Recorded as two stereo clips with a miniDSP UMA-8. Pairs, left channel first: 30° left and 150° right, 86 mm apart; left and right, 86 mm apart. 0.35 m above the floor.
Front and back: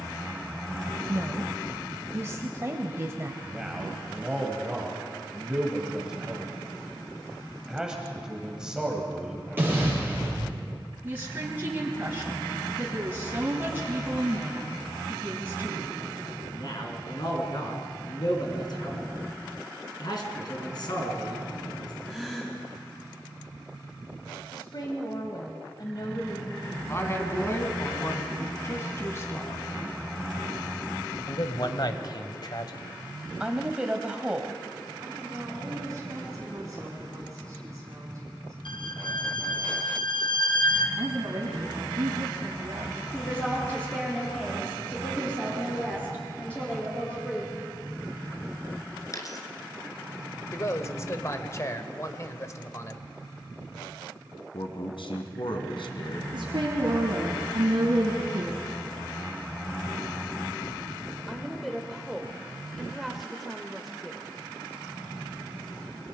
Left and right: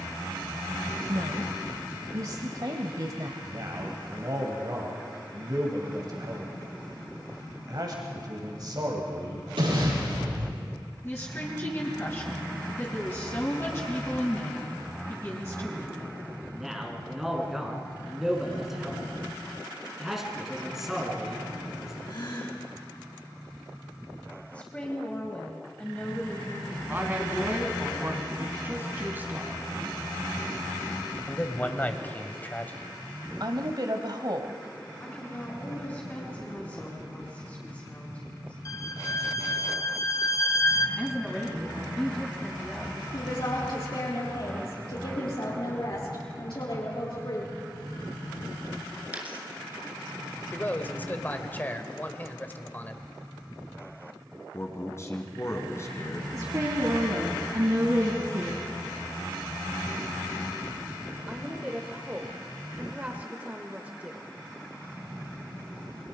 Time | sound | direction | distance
1.1 | a woman speaking | 100° right | 1.2 m
3.4 | a man speaking | 70° right | 2.5 m
9.6 | an explosion | 85° right | 8.5 m
11.0 | a woman speaking | 145° left | 2.5 m
16.5 | a man speaking | 5° right | 4 m
22.0 | a gasp | 120° left | 6 m
24.5 | a woman speaking | 20° left | 2 m
26.9 | a woman speaking | 25° right | 3 m
31.3 | a man speaking | 25° left | 1.4 m
33.4 | a woman speaking | 75° right | 1.7 m
35.0 | a woman speaking | 160° left | 3.5 m
38.6 | a violin | 40° left | 1.7 m
41.0 | a woman speaking | 175° left | 2 m
43.1 | a woman speaking | 105° left | 6 m
49.1 | a dropped coin | 20° right | 1.9 m
50.5 | a man speaking | 40° left | 1.3 m
54.5 | a man speaking | 35° left | 2.5 m
56.3 | a woman speaking | 130° right | 2.5 m
61.3 | a woman speaking | 60° right | 1.2 m